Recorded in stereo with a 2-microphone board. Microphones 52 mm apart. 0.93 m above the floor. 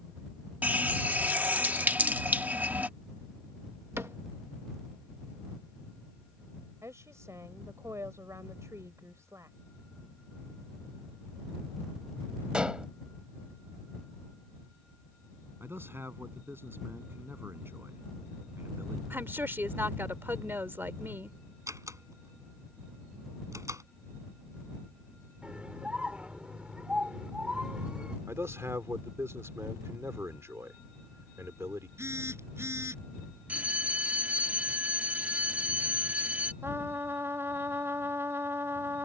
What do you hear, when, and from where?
0.6 s a running tap: 35° right (ahead or behind)
4.0 s a cupboard door: 60° right (ahead or behind)
6.8 s a woman speaking: 70° right (ahead or behind)
12.5 s dishes clattering: 20° right (ahead or behind)
15.6 s a man speaking: 50° right (ahead or behind)
19.1 s a woman speaking: 45° right (ahead or behind)
21.7 s a door slam: 85° right
25.4 s a scream: 20° right (ahead or behind)
28.3 s a man speaking: 60° right (ahead or behind)
32.0 s a phone buzzing: 60° right (ahead or behind)
33.5 s a bell: 30° right (ahead or behind)
36.6 s a trumpet: 50° right (ahead or behind)